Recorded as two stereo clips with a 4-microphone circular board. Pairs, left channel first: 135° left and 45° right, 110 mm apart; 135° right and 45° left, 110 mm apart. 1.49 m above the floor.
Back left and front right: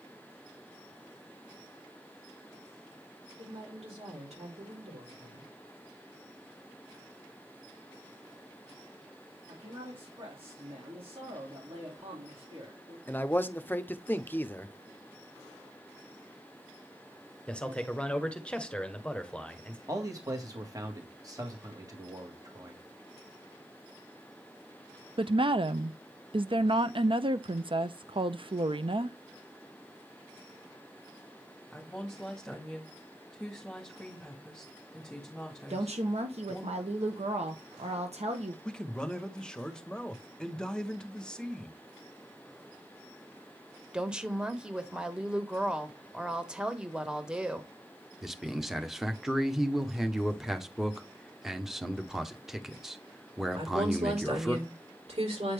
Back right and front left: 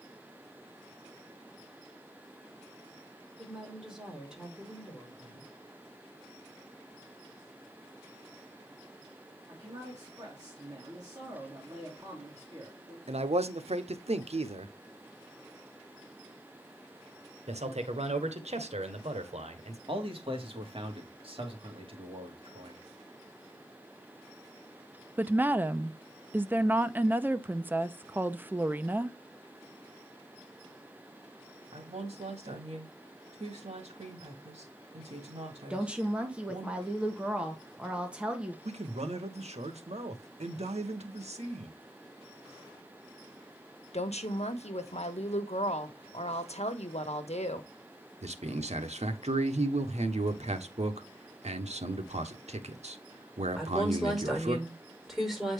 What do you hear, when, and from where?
3.4 s a woman speaking: 35° right, 4 m
9.5 s a man speaking: 10° right, 3.5 m
13.1 s a man speaking: 65° left, 0.7 m
17.5 s a man speaking: 55° left, 1.1 m
19.9 s a man speaking: 10° left, 1.8 m
25.2 s a woman speaking: 25° right, 0.6 m
31.7 s a woman speaking: 55° left, 1.8 m
35.7 s a woman speaking: 35° right, 1.0 m
38.6 s a man speaking: 50° left, 1.3 m
43.9 s a woman speaking: 125° right, 1.2 m
48.2 s a man speaking: 40° left, 1.1 m
53.6 s a woman speaking: 45° right, 5 m